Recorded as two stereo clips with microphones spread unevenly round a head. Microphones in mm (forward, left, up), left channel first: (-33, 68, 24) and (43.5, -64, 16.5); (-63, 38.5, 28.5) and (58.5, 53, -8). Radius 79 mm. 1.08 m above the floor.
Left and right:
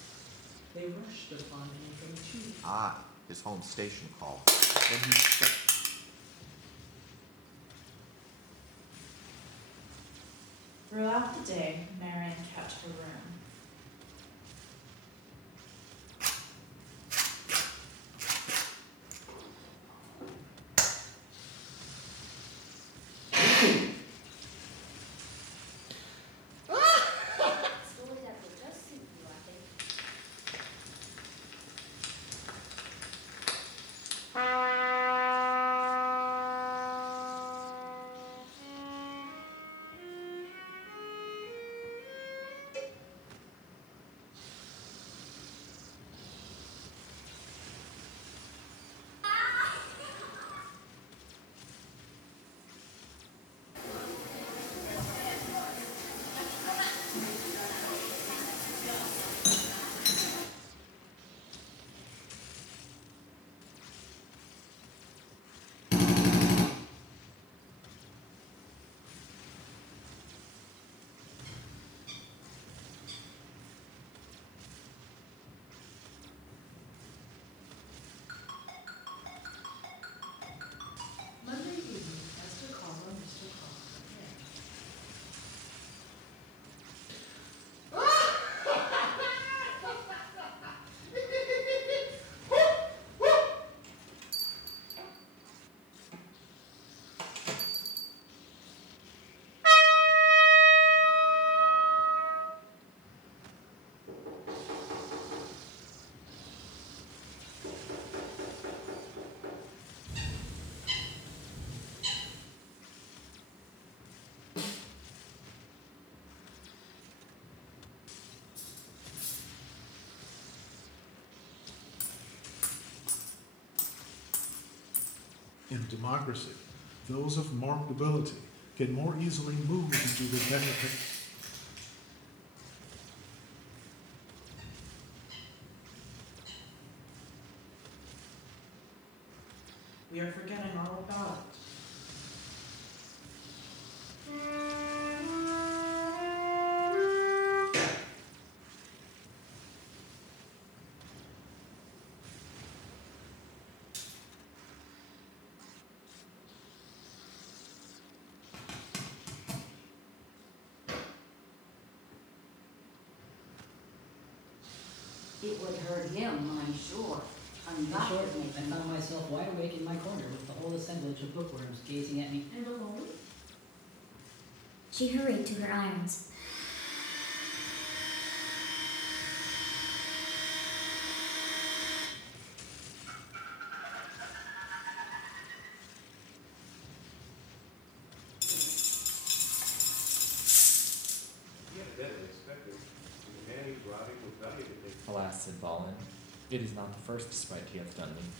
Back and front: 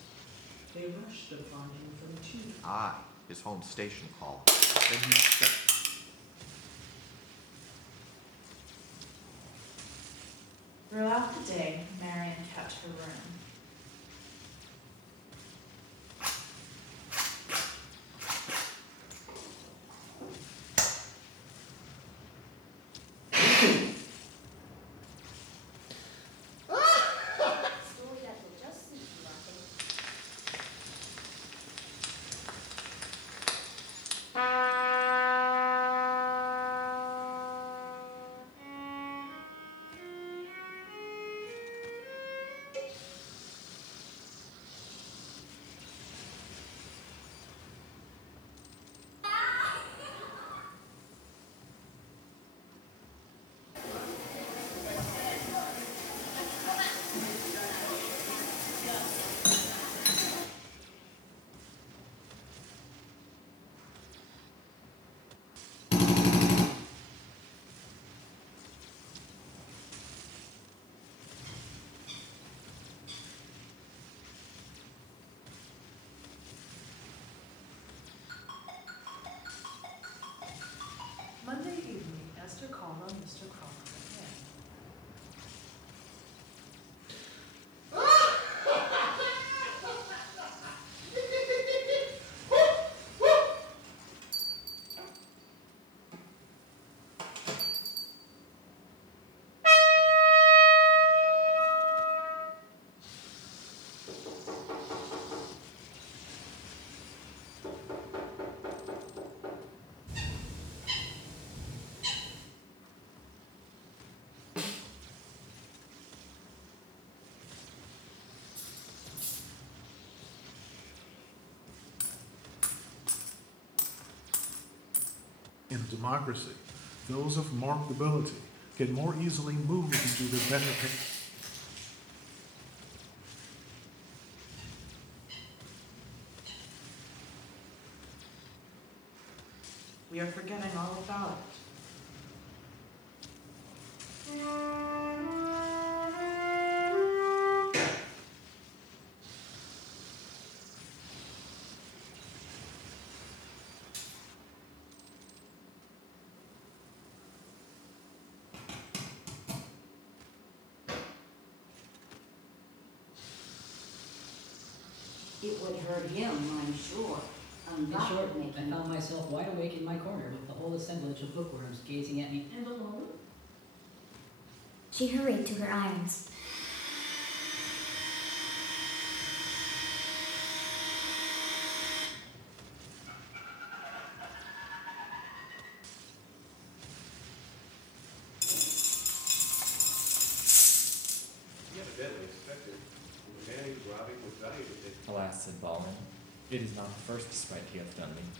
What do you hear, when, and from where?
0.7 s a woman speaking: 5° left, 1.5 m
2.6 s a man speaking: 60° right, 0.5 m
4.5 s crushing: 10° left, 0.7 m
10.9 s a woman speaking: 15° right, 3.5 m
16.2 s a zipper: 85° right, 0.6 m
19.3 s breathing: 45° left, 3.5 m
20.8 s a clap: 30° right, 0.7 m
23.3 s a drill: 10° right, 3 m
25.9 s laughter: 105° right, 0.9 m
27.8 s a woman speaking: 5° left, 3 m
29.8 s frying: 100° left, 1.1 m
34.3 s a trumpet: 175° right, 0.9 m
38.5 s a violin: 10° right, 3.5 m
42.7 s a cowbell: 50° left, 2.5 m
49.2 s laughter: 40° right, 2.5 m
53.8 s frying: 160° left, 1.3 m
59.5 s a rattle: 100° left, 1.0 m
65.9 s a drill: 150° left, 2.5 m
71.4 s a bird: 35° right, 2 m
78.3 s a ringtone: 55° right, 2.5 m
81.4 s a woman speaking: 90° left, 2.5 m
87.1 s laughter: 45° left, 5 m
93.8 s a bell: 15° right, 0.7 m
99.6 s a trumpet: 45° right, 2 m
104.1 s knocking: 65° right, 2.5 m
110.1 s a bird: 10° right, 3.5 m
114.6 s a snare drum: 115° left, 0.8 m
118.5 s cutlery clinking: 55° left, 1.9 m
122.0 s a dropped coin: 155° left, 0.7 m
125.7 s a man speaking: 75° left, 0.9 m
129.9 s crushing: 10° left, 3 m
134.5 s a bird: 10° left, 3.5 m
140.1 s a woman speaking: 100° left, 2 m
144.3 s a flute: 20° right, 3 m
147.7 s a gunshot: 25° right, 2 m
153.9 s a splash: 15° right, 2.5 m
158.5 s a zipper: 25° left, 1.7 m
160.9 s a drawer: 20° right, 3.5 m
165.4 s a woman speaking: 20° left, 1.8 m
167.9 s a man speaking: 15° left, 3.5 m
172.5 s a woman speaking: 55° left, 4.5 m
174.9 s a woman speaking: 105° left, 1.7 m
176.3 s a blender: 45° left, 2 m
183.1 s a squeak: 45° right, 1.1 m
188.4 s a dropped coin: 125° left, 1.1 m
191.7 s a man speaking: 10° left, 4.5 m
195.1 s a man speaking: 10° right, 0.9 m